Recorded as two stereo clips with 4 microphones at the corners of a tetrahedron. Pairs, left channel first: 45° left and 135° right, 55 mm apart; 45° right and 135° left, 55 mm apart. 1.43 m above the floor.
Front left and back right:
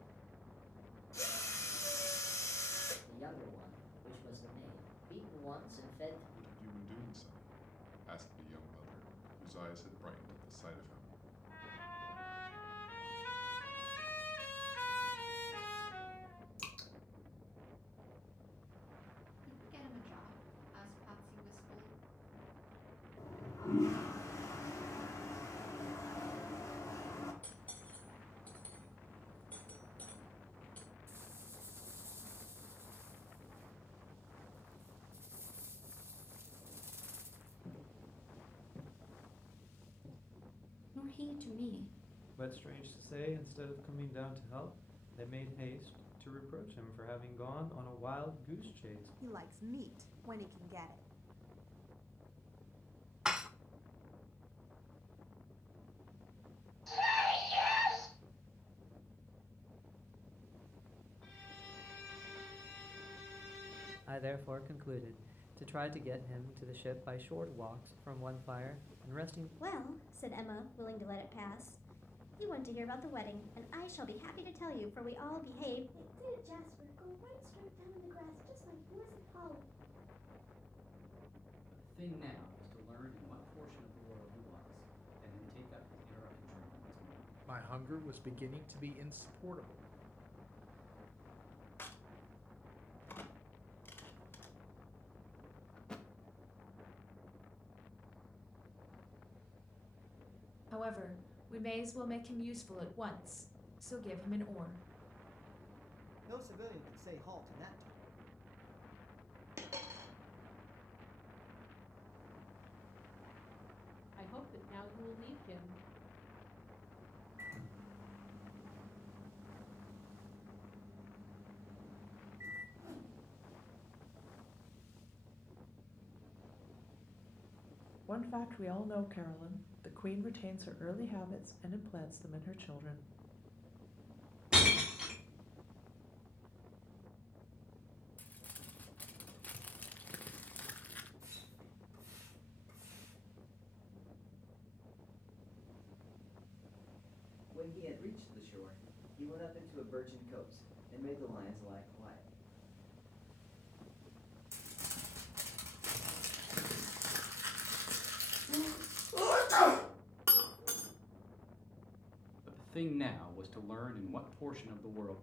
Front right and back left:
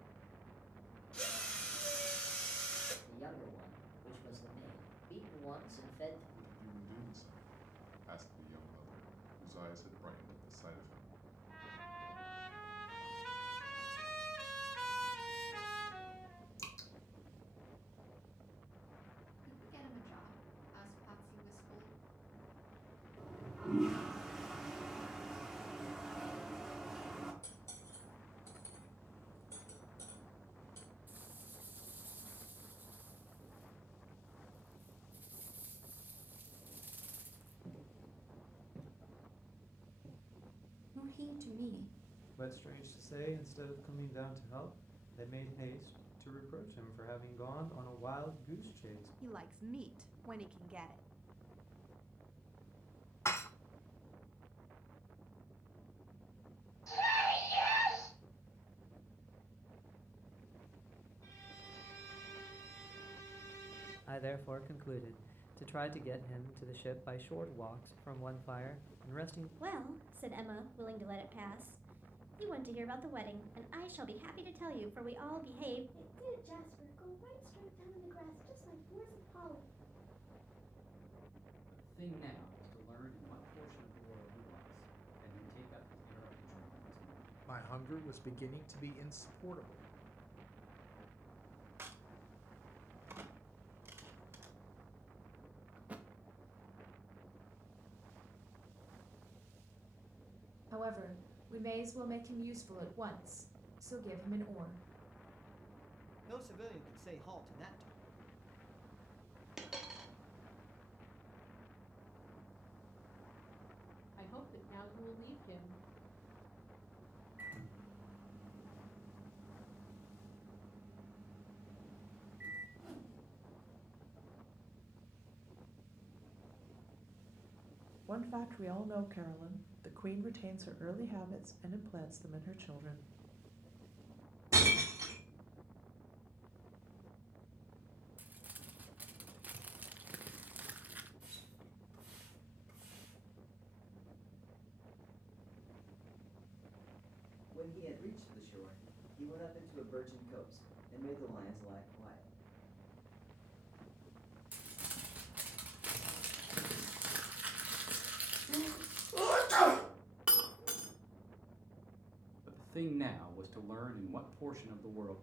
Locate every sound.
1.1 s a drill: 25° left, 1.6 m
3.1 s a man speaking: 5° right, 3 m
6.3 s a man speaking: 130° left, 1.5 m
11.5 s a trumpet: 35° left, 1.5 m
16.6 s dripping: 20° right, 1.3 m
19.5 s a woman speaking: 70° right, 3 m
23.2 s a toilet flushing: 50° left, 1.5 m
27.4 s cutlery clinking: 15° right, 1.6 m
31.1 s a rattle: 170° right, 1.0 m
37.6 s footsteps: 20° left, 1.8 m; by 40.2 s 115° left, 1.8 m
41.0 s a woman speaking: 105° left, 1.1 m
42.4 s a man speaking: 15° right, 0.9 m
49.2 s a woman speaking: 155° right, 0.5 m
53.2 s dishes clattering: 60° right, 0.6 m
56.9 s a scream: 40° right, 4.5 m
61.2 s a violin: 30° right, 4.5 m
64.1 s a man speaking: 90° right, 0.6 m
69.6 s a woman speaking: 80° left, 0.9 m
75.9 s a woman speaking: 110° right, 1.9 m
81.7 s a man speaking: 45° right, 3 m
87.5 s a man speaking: 80° right, 0.7 m
91.8 s a crack: 95° left, 0.9 m
95.8 s a thud: 100° left, 0.8 m
100.7 s a woman speaking: 130° left, 1.4 m
106.3 s a man speaking: 135° right, 1.0 m
109.6 s a dropped coin: 145° right, 1.4 m
114.2 s a woman speaking: 15° right, 1.5 m
117.4 s a microwave: 165° right, 1.9 m
122.8 s a whoosh: 135° right, 3 m
128.1 s a woman speaking: 95° left, 0.9 m
134.5 s breaking glass: 150° left, 2 m
138.2 s crumpling: 85° left, 0.6 m
141.2 s a splash: 155° right, 4 m
147.5 s a man speaking: 15° right, 3 m
154.5 s crumpling: 165° right, 1.3 m
158.5 s a sneeze: 30° left, 1.4 m
160.3 s breaking glass: 155° right, 1.6 m
162.5 s a man speaking: 115° left, 1.3 m